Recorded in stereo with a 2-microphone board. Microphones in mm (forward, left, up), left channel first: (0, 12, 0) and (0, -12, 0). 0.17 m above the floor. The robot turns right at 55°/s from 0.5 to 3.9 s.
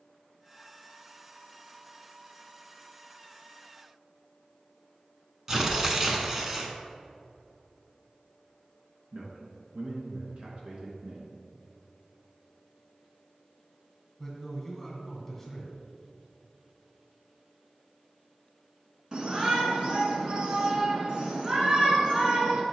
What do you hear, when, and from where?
5.5 s tearing paper: 20° right (ahead or behind), 0.8 m
9.1 s a man speaking: 50° right (ahead or behind), 1.8 m
14.2 s a man speaking: 5° left (ahead or behind), 1.5 m
19.1 s a shout: 35° right (ahead or behind), 1.6 m